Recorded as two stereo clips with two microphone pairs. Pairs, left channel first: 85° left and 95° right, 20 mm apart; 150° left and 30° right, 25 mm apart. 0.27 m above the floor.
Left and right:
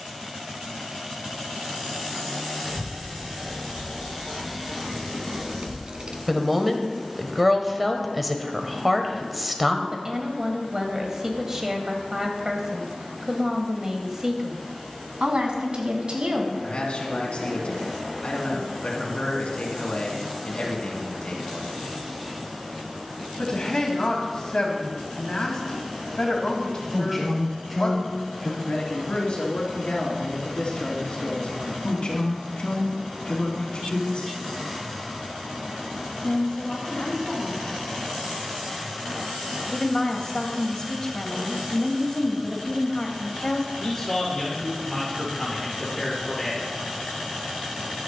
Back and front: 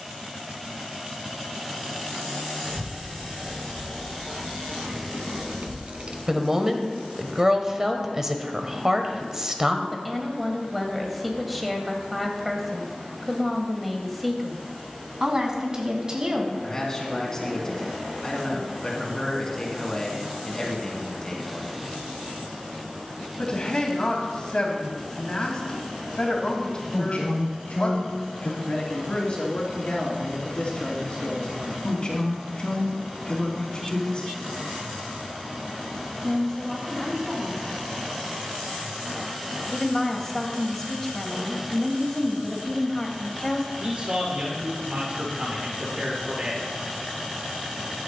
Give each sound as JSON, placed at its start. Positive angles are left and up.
{"t": 2.6, "sound": "a child speaking", "azimuth_deg": 5, "distance_m": 2.0}
{"t": 6.3, "sound": "a woman speaking", "azimuth_deg": -20, "distance_m": 0.9}
{"t": 9.9, "sound": "a woman speaking", "azimuth_deg": -125, "distance_m": 1.5}
{"t": 15.2, "sound": "a woman speaking", "azimuth_deg": -90, "distance_m": 1.9}
{"t": 16.6, "sound": "a man speaking", "azimuth_deg": 80, "distance_m": 2.5}
{"t": 23.4, "sound": "a woman speaking", "azimuth_deg": 115, "distance_m": 2.0}
{"t": 26.9, "sound": "a man speaking", "azimuth_deg": 180, "distance_m": 5.0}
{"t": 28.7, "sound": "a man speaking", "azimuth_deg": 110, "distance_m": 3.0}
{"t": 31.8, "sound": "a man speaking", "azimuth_deg": 105, "distance_m": 3.0}
{"t": 36.2, "sound": "a woman speaking", "azimuth_deg": 65, "distance_m": 2.0}
{"t": 39.7, "sound": "a woman speaking", "azimuth_deg": 90, "distance_m": 1.6}
{"t": 43.8, "sound": "a man speaking", "azimuth_deg": 10, "distance_m": 4.5}